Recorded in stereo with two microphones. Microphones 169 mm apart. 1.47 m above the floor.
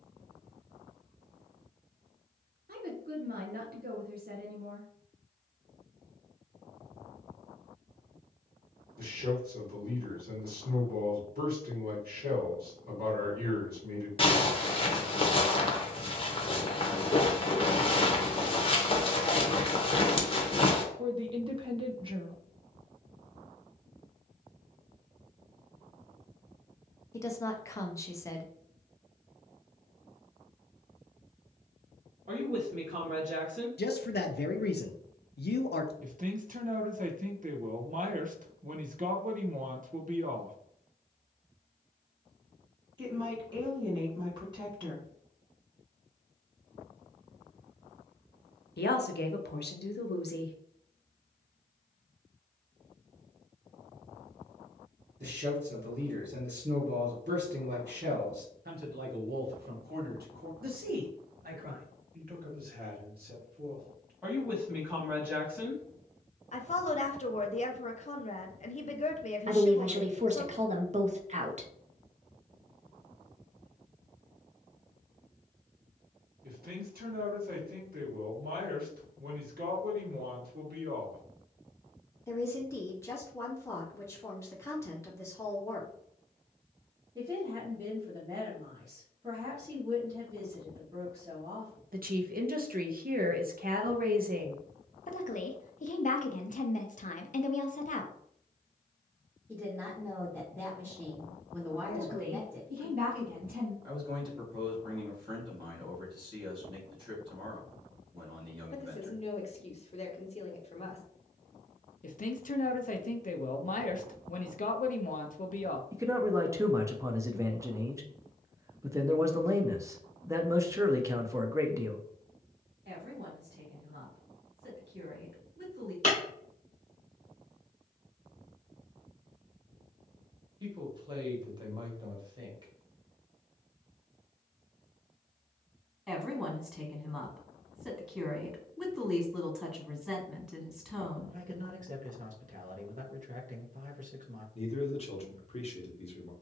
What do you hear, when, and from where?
2.7 s a woman speaking: 65° right (ahead or behind), 0.6 m
9.0 s a man speaking: 65° right (ahead or behind), 1.4 m
14.2 s a zipper: 30° left (ahead or behind), 0.6 m
21.0 s a woman speaking: 30° right (ahead or behind), 0.6 m
27.1 s a woman speaking: 20° left (ahead or behind), 0.6 m
32.3 s a woman speaking: 45° right (ahead or behind), 1.3 m
33.8 s a man speaking: 75° left (ahead or behind), 0.5 m
36.0 s a man speaking: 50° right (ahead or behind), 0.6 m
43.0 s a woman speaking: 25° right (ahead or behind), 1.8 m
48.8 s a woman speaking: 80° left, 0.6 m
55.2 s a man speaking: 80° right, 1.9 m
58.6 s a man speaking: 70° right (ahead or behind), 1.0 m
60.6 s a man speaking: 60° right (ahead or behind), 1.2 m
62.1 s a man speaking: 65° right (ahead or behind), 1.7 m
64.2 s a woman speaking: 10° right (ahead or behind), 1.5 m
66.5 s a woman speaking: 45° left (ahead or behind), 0.6 m
69.5 s a woman speaking: 45° right (ahead or behind), 0.5 m
76.4 s a man speaking: 65° right (ahead or behind), 1.5 m
82.3 s a woman speaking: 15° left (ahead or behind), 1.2 m
87.2 s a woman speaking: 20° right (ahead or behind), 1.1 m
91.9 s a woman speaking: 60° right (ahead or behind), 0.6 m
95.1 s a woman speaking: 50° left (ahead or behind), 0.5 m
99.5 s a woman speaking: 10° right (ahead or behind), 1.2 m
101.9 s a woman speaking: 60° right (ahead or behind), 1.1 m
103.8 s a man speaking: 30° right (ahead or behind), 1.7 m
108.7 s a woman speaking: 40° left (ahead or behind), 0.9 m
112.0 s a man speaking: 50° left (ahead or behind), 0.6 m
115.9 s a man speaking: 20° right (ahead or behind), 0.5 m
122.8 s a woman speaking: 85° right, 1.7 m
126.0 s breaking glass: 45° left (ahead or behind), 1.2 m
130.6 s a man speaking: 25° right (ahead or behind), 1.0 m
136.1 s a woman speaking: 5° right (ahead or behind), 1.3 m
141.3 s a man speaking: 50° right (ahead or behind), 0.8 m
144.6 s a man speaking: 40° left (ahead or behind), 0.9 m